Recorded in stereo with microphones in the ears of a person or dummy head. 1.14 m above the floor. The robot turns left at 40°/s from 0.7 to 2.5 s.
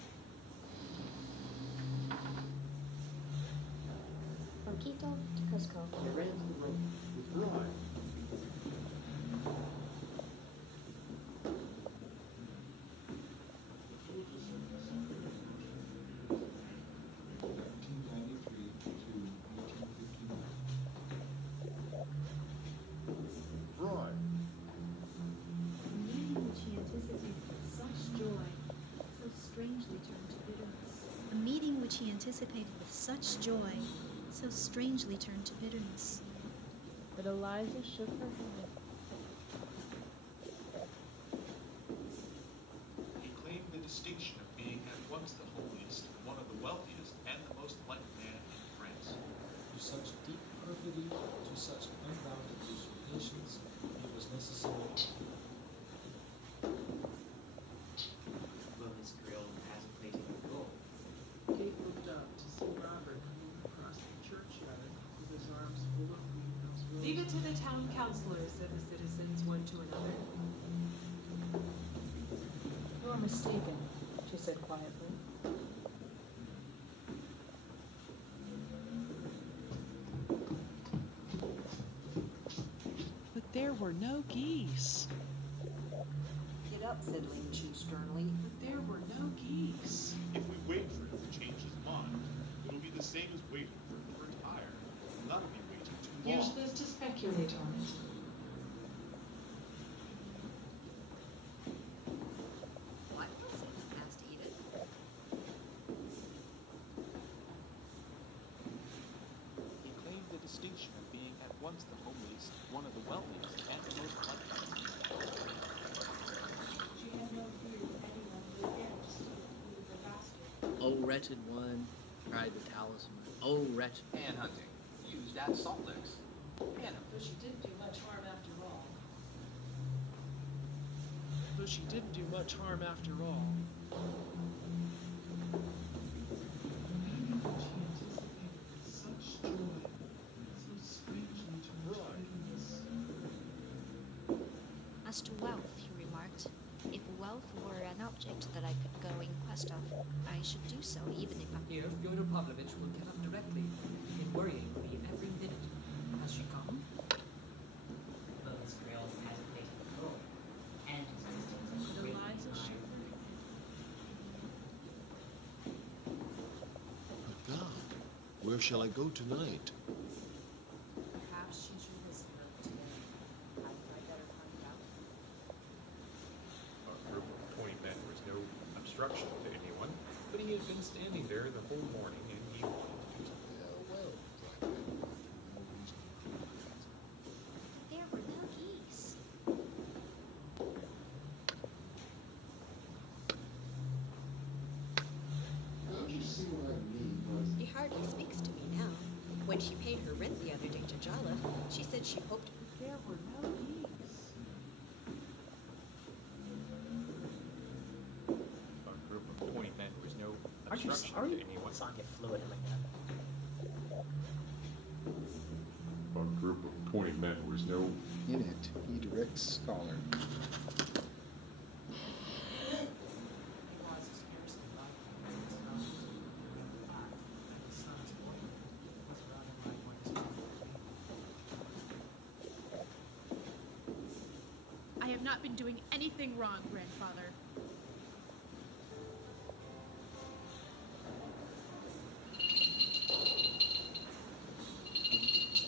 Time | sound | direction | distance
4.7 | a woman speaking | 25° right (ahead or behind) | 2 m
6.0 | a man speaking | 45° right (ahead or behind) | 1.7 m
7.3 | a man speaking | 65° right (ahead or behind) | 2.5 m
13.9 | a man speaking | 10° right (ahead or behind) | 9.5 m
17.5 | a man speaking | 10° right (ahead or behind) | 9 m
23.8 | a man speaking | 20° right (ahead or behind) | 2.5 m
25.9 | a woman speaking | centre (ahead or behind) | 2 m
31.3 | a woman speaking | 50° right (ahead or behind) | 0.7 m
37.2 | a woman speaking | 5° right (ahead or behind) | 0.6 m
43.2 | a man speaking | 5° left (ahead or behind) | 5 m
49.7 | a man speaking | 30° right (ahead or behind) | 6 m
55.0 | dishes clattering | 25° left (ahead or behind) | 3.5 m
58.8 | a man speaking | 5° left (ahead or behind) | 8.5 m
61.5 | a woman speaking | 80° right | 2 m
67.0 | a woman speaking | 75° right (ahead or behind) | 4.5 m
73.0 | a woman speaking | 25° right (ahead or behind) | 2.5 m
79.7 | running footsteps | 25° left (ahead or behind) | 3 m
83.3 | a woman speaking | 35° left (ahead or behind) | 0.6 m
86.7 | a woman speaking | 25° right (ahead or behind) | 2 m
88.4 | a woman speaking | 75° right (ahead or behind) | 5.5 m
90.3 | a man speaking | 55° right (ahead or behind) | 2.5 m
96.2 | a woman speaking | 5° left (ahead or behind) | 9 m
103.1 | a woman speaking | 75° right (ahead or behind) | 2.5 m
109.8 | a man speaking | 20° left (ahead or behind) | 0.7 m
113.4 | a running tap | 65° right (ahead or behind) | 2.5 m
117.0 | a woman speaking | 20° left (ahead or behind) | 8 m
120.8 | a man speaking | 70° left (ahead or behind) | 0.7 m
124.1 | a man speaking | 10° right (ahead or behind) | 2.5 m
127.1 | a woman speaking | centre (ahead or behind) | 9 m
131.6 | a woman speaking | 40° left (ahead or behind) | 0.9 m
136.9 | a woman speaking | 20° left (ahead or behind) | 8.5 m
141.8 | a man speaking | centre (ahead or behind) | 3.5 m
145.1 | a woman speaking | centre (ahead or behind) | 0.6 m
151.7 | a man speaking | 60° right (ahead or behind) | 3 m
157.1 | a clap | 50° right (ahead or behind) | 1.1 m
158.4 | a man speaking | 15° left (ahead or behind) | 9.5 m
161.9 | a woman speaking | 60° right (ahead or behind) | 1.6 m
167.3 | a man speaking | 80° right | 0.5 m
171.1 | a woman speaking | 70° right (ahead or behind) | 3.5 m
176.9 | a man speaking | 55° right (ahead or behind) | 1.7 m
183.4 | a man speaking | 50° left (ahead or behind) | 1.6 m
187.7 | a woman speaking | 75° right (ahead or behind) | 2.5 m
191.5 | a clap | 50° right (ahead or behind) | 0.6 m
195.9 | a man speaking | 5° left (ahead or behind) | 8 m
197.6 | a woman speaking | 55° left (ahead or behind) | 1.4 m
202.6 | a woman speaking | 5° right (ahead or behind) | 1.6 m
208.9 | a man speaking | 40° right (ahead or behind) | 1.0 m
210.7 | a man speaking | 15° left (ahead or behind) | 2 m
216.2 | a man speaking | 35° right (ahead or behind) | 1.4 m
218.3 | a man speaking | 5° left (ahead or behind) | 1.0 m
220.1 | writing | 65° right (ahead or behind) | 1.1 m
221.9 | breathing | 10° left (ahead or behind) | 9 m
223.7 | a man speaking | 85° right | 5 m
230.2 | a thud | 35° right (ahead or behind) | 2 m
235.0 | a woman speaking | 55° right (ahead or behind) | 0.7 m
238.9 | a piano | 15° right (ahead or behind) | 9.5 m
242.2 | a rattle | 10° right (ahead or behind) | 7 m